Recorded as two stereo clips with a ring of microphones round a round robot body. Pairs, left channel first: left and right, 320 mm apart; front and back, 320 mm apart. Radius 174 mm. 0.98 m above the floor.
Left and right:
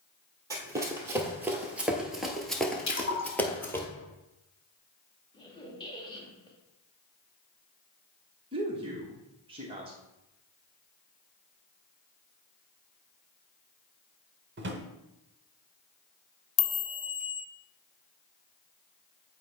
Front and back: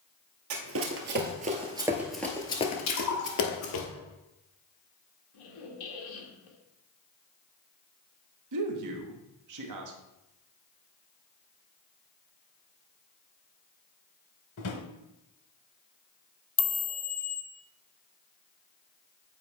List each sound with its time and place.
0.5 s running footsteps: 165° right, 1.3 m; by 3.9 s 10° left, 1.3 m
2.9 s a splash: 35° left, 2.5 m
5.3 s a squeak: 15° left, 1.5 m
8.5 s a man speaking: 165° right, 1.0 m
14.6 s a drawer: 40° right, 0.9 m
16.6 s a chime: 65° left, 0.9 m